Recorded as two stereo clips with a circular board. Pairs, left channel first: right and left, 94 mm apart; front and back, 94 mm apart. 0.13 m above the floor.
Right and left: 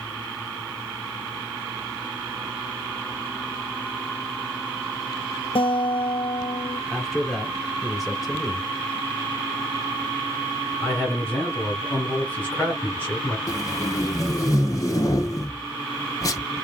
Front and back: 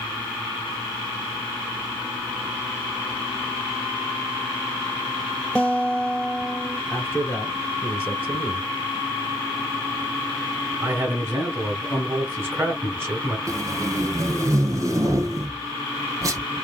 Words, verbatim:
After that, it is up to me. I have an example of Umholtz's craftsmanship.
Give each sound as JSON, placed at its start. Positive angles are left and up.
{"t": 5.5, "sound": "a guitar", "azimuth_deg": -80, "distance_m": 0.6}
{"t": 6.9, "sound": "a man speaking", "azimuth_deg": 5, "distance_m": 1.1}
{"t": 10.8, "sound": "a man speaking", "azimuth_deg": -145, "distance_m": 1.8}
{"t": 13.5, "sound": "tape being pulled", "azimuth_deg": -135, "distance_m": 0.5}